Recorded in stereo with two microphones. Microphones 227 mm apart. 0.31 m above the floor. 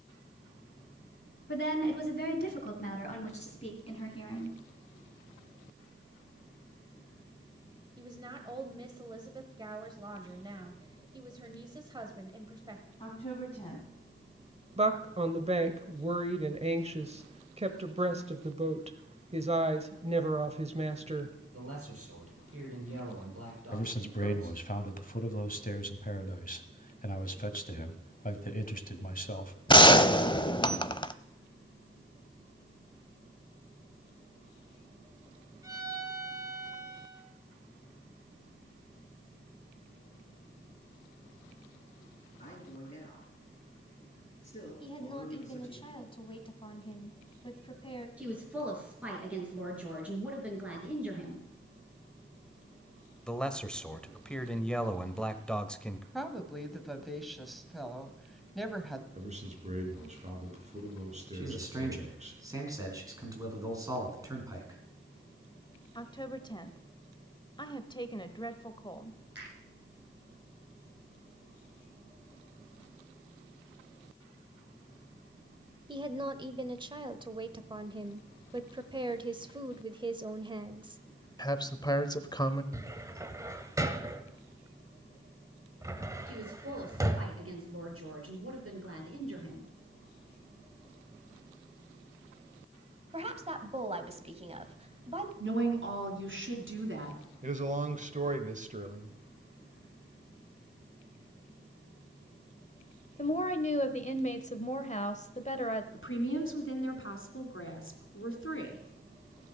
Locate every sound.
1.5 s a woman speaking: 55° left (ahead or behind), 2.5 m; by 4.5 s 20° left (ahead or behind), 3.5 m
8.0 s a woman speaking: 20° right (ahead or behind), 1.5 m
13.0 s a woman speaking: 25° left (ahead or behind), 3 m
14.8 s a woman speaking: 30° right (ahead or behind), 1.1 m
21.5 s a man speaking: 75° right (ahead or behind), 8 m
23.7 s a man speaking: 40° left (ahead or behind), 1.4 m
29.7 s a gunshot: 20° left (ahead or behind), 0.6 m
35.6 s a violin: 15° right (ahead or behind), 3 m
42.4 s a man speaking: 30° left (ahead or behind), 5 m
44.8 s a woman speaking: 25° left (ahead or behind), 2 m
48.2 s a woman speaking: 5° right (ahead or behind), 5.5 m
53.3 s a man speaking: 5° left (ahead or behind), 1.0 m
56.1 s a woman speaking: centre (ahead or behind), 1.7 m
59.1 s a man speaking: 30° right (ahead or behind), 4 m
61.3 s a man speaking: 15° right (ahead or behind), 4 m
66.0 s a woman speaking: 20° left (ahead or behind), 1.1 m
69.3 s a finger snap: 50° right (ahead or behind), 9 m
75.9 s a woman speaking: 20° right (ahead or behind), 0.9 m
81.4 s a man speaking: 20° left (ahead or behind), 0.9 m
82.7 s a cupboard door: 15° right (ahead or behind), 1.0 m
86.3 s a woman speaking: 80° right, 5 m
93.1 s a woman speaking: 25° right (ahead or behind), 1.5 m
95.4 s a woman speaking: 60° right (ahead or behind), 3.5 m
97.4 s a man speaking: 35° right (ahead or behind), 1.3 m
103.2 s a woman speaking: 30° left (ahead or behind), 1.0 m
105.9 s a woman speaking: 65° left (ahead or behind), 2.5 m